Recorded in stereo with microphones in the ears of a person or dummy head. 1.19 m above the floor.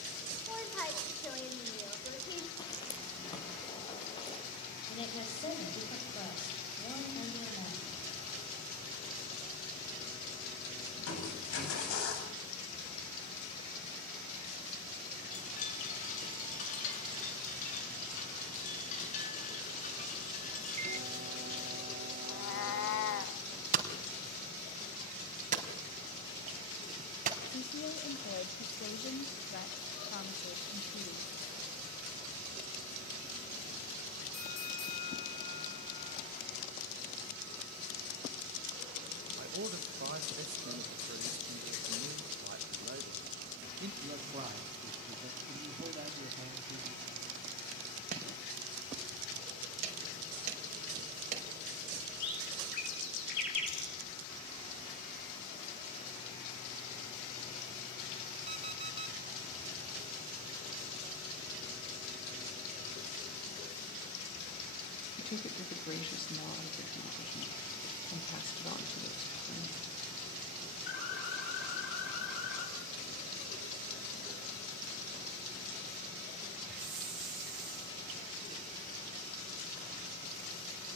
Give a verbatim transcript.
One type Sicilian meal routine. And it has seven different crusts, one under another. Cecile employed persuasion, threats, promises, and treaties. I ordered five specimens of fruit into a canoe like loaded. Cynthia cried, can you hold out your hand to me? Took it with a gracious nod of acknowledgement and passed it on to its friend.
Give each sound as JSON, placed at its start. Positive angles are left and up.
{"t": 0.5, "sound": "a woman speaking", "side_deg": 0, "distance_m": 5.0}
{"t": 2.6, "sound": "footsteps", "side_deg": 20, "distance_m": 6.0}
{"t": 4.9, "sound": "a woman speaking", "side_deg": 30, "distance_m": 6.0}
{"t": 11.0, "sound": "crushing", "side_deg": 85, "distance_m": 9.5}
{"t": 15.3, "sound": "a chime", "side_deg": 45, "distance_m": 8.5}
{"t": 20.7, "sound": "a microwave", "side_deg": -40, "distance_m": 0.9}
{"t": 22.2, "sound": "a cat meowing", "side_deg": 75, "distance_m": 2.0}
{"t": 23.7, "sound": "hammering", "side_deg": -45, "distance_m": 4.0}
{"t": 27.5, "sound": "a woman speaking", "side_deg": 55, "distance_m": 1.6}
{"t": 34.3, "sound": "a bell", "side_deg": 45, "distance_m": 5.5}
{"t": 39.4, "sound": "a man speaking", "side_deg": -60, "distance_m": 1.5}
{"t": 44.0, "sound": "a man speaking", "side_deg": -35, "distance_m": 2.5}
{"t": 48.1, "sound": "chopping", "side_deg": -45, "distance_m": 4.5}
{"t": 51.9, "sound": "a bird", "side_deg": 60, "distance_m": 8.5}
{"t": 58.5, "sound": "an alarm clock", "side_deg": -35, "distance_m": 2.5}
{"t": 65.2, "sound": "a woman speaking", "side_deg": 25, "distance_m": 2.5}
{"t": 70.9, "sound": "an alarm", "side_deg": 50, "distance_m": 9.0}
{"t": 76.7, "sound": "a hiss", "side_deg": 0, "distance_m": 6.5}